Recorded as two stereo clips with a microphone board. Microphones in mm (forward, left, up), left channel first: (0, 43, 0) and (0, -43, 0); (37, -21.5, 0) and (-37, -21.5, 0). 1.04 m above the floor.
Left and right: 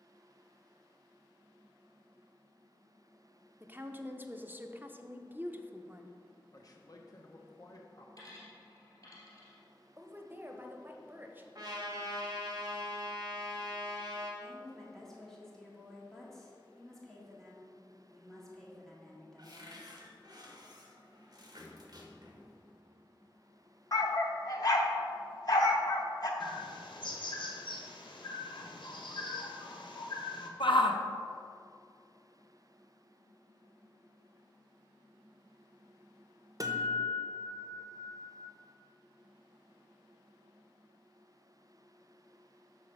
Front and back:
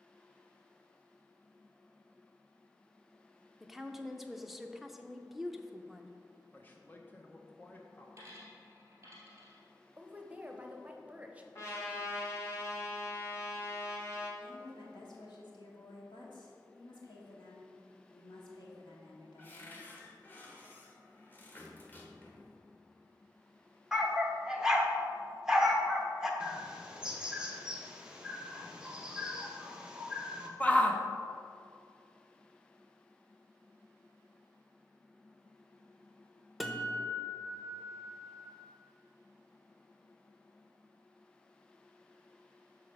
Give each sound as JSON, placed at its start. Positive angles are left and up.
{"t": 3.6, "sound": "a woman speaking", "azimuth_deg": -95, "distance_m": 0.5}
{"t": 6.5, "sound": "a man speaking", "azimuth_deg": 60, "distance_m": 0.6}
{"t": 8.2, "sound": "a dropped coin", "azimuth_deg": 130, "distance_m": 3.0}
{"t": 10.0, "sound": "a woman speaking", "azimuth_deg": -125, "distance_m": 0.8}
{"t": 11.6, "sound": "a trumpet", "azimuth_deg": -50, "distance_m": 1.5}
{"t": 14.4, "sound": "a woman speaking", "azimuth_deg": 5, "distance_m": 1.8}
{"t": 19.4, "sound": "a cupboard door", "azimuth_deg": -60, "distance_m": 1.2}
{"t": 23.9, "sound": "a dog barking", "azimuth_deg": 100, "distance_m": 0.8}
{"t": 26.4, "sound": "a bird", "azimuth_deg": 105, "distance_m": 0.9}
{"t": 30.6, "sound": "a shout", "azimuth_deg": 70, "distance_m": 0.6}
{"t": 36.6, "sound": "a guitar", "azimuth_deg": -90, "distance_m": 0.6}